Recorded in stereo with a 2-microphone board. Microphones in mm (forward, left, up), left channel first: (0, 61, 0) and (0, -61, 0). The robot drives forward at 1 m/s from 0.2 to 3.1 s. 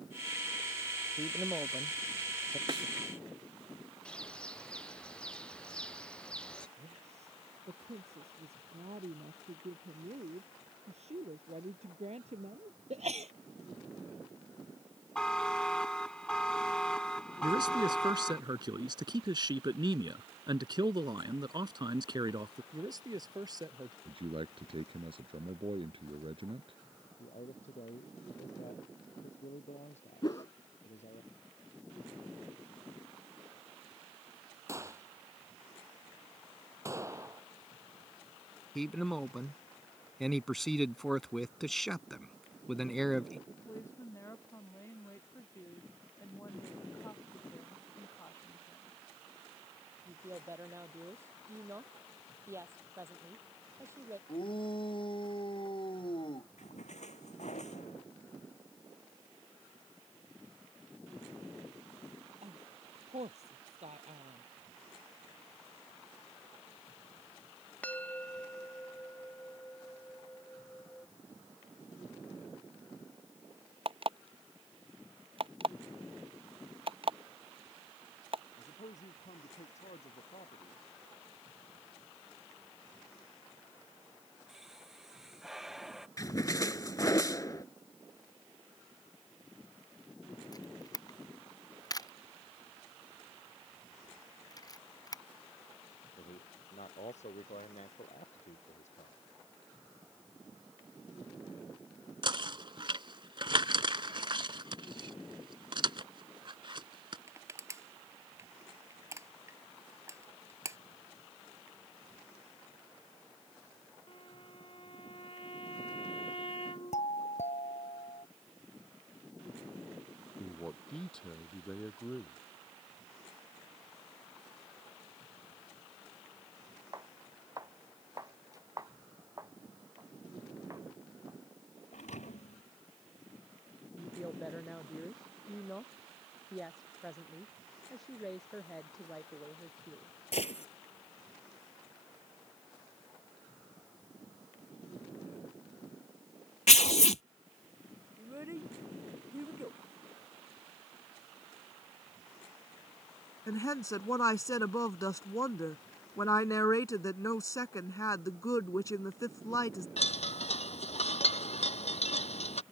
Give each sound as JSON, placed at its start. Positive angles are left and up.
{"t": 1.2, "sound": "a man speaking", "side_deg": -10}
{"t": 2.7, "sound": "a snare drum", "side_deg": -45}
{"t": 4.0, "sound": "a bird", "side_deg": 10}
{"t": 6.8, "sound": "a woman speaking", "side_deg": -70}
{"t": 12.9, "sound": "a sneeze", "side_deg": -70}
{"t": 15.2, "sound": "a buzzer", "side_deg": 10}
{"t": 17.4, "sound": "a man speaking", "side_deg": -40}
{"t": 22.7, "sound": "a man speaking", "side_deg": -35}
{"t": 24.1, "sound": "a man speaking", "side_deg": -50}
{"t": 27.2, "sound": "a man speaking", "side_deg": 70}
{"t": 30.2, "sound": "a whoosh", "side_deg": 40}
{"t": 34.7, "sound": "a gunshot", "side_deg": -25}
{"t": 38.8, "sound": "a man speaking", "side_deg": 5}
{"t": 43.5, "sound": "a woman speaking", "side_deg": 25}
{"t": 50.0, "sound": "a woman speaking", "side_deg": -20}
{"t": 54.3, "sound": "a shout", "side_deg": 45}
{"t": 56.6, "sound": "a splash", "side_deg": 80}
{"t": 62.4, "sound": "a woman speaking", "side_deg": -70}
{"t": 67.8, "sound": "a bell", "side_deg": 15}
{"t": 73.8, "sound": "an alarm clock", "side_deg": -50}
{"t": 78.6, "sound": "a man speaking", "side_deg": 80}
{"t": 84.5, "sound": "a pop", "side_deg": -5}
{"t": 86.2, "sound": "a splash", "side_deg": 30}
{"t": 90.5, "sound": "a camera shutter", "side_deg": 35}
{"t": 96.2, "sound": "a man speaking", "side_deg": 80}
{"t": 102.2, "sound": "knocking", "side_deg": -45}
{"t": 107.3, "sound": "crushing", "side_deg": -25}
{"t": 114.1, "sound": "a violin", "side_deg": 50}
{"t": 116.9, "sound": "a doorbell", "side_deg": 75}
{"t": 120.4, "sound": "a man speaking", "side_deg": 5}
{"t": 126.9, "sound": "footsteps", "side_deg": -35}
{"t": 131.9, "sound": "a thud", "side_deg": 85}
{"t": 134.0, "sound": "a woman speaking", "side_deg": 5}
{"t": 140.3, "sound": "a gunshot", "side_deg": 65}
{"t": 146.7, "sound": "tearing paper", "side_deg": 80}
{"t": 148.2, "sound": "a child speaking", "side_deg": -25}
{"t": 153.5, "sound": "a woman speaking", "side_deg": 30}
{"t": 160.0, "sound": "a chime", "side_deg": 65}